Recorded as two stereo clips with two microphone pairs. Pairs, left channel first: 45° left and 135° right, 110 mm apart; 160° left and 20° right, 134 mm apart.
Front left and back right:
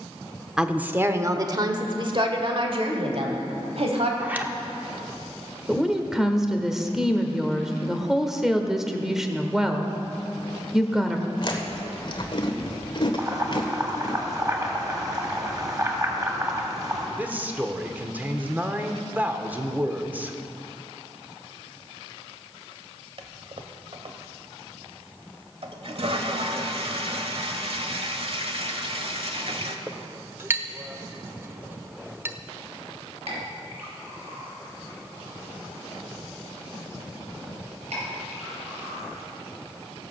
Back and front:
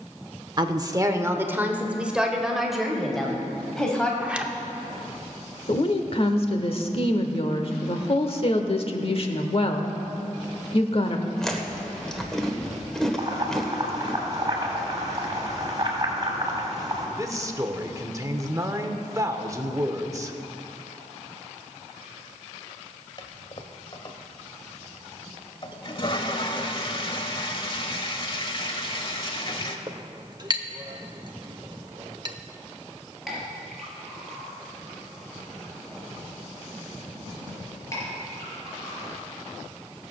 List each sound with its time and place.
0.6 s a woman speaking: 55° right, 0.9 m; by 4.1 s 120° right, 2 m
4.2 s a zipper: 100° right, 0.8 m
5.7 s a woman speaking: 140° left, 1.2 m
11.4 s chewing: 75° left, 1.4 m
13.2 s boiling: 80° right, 2.5 m
17.2 s a man speaking: 75° right, 1.1 m
23.2 s a toilet flushing: 160° right, 1.2 m
29.9 s a clink: 75° right, 0.8 m
33.3 s a clink: 110° right, 5 m
37.9 s a clink: 135° right, 5 m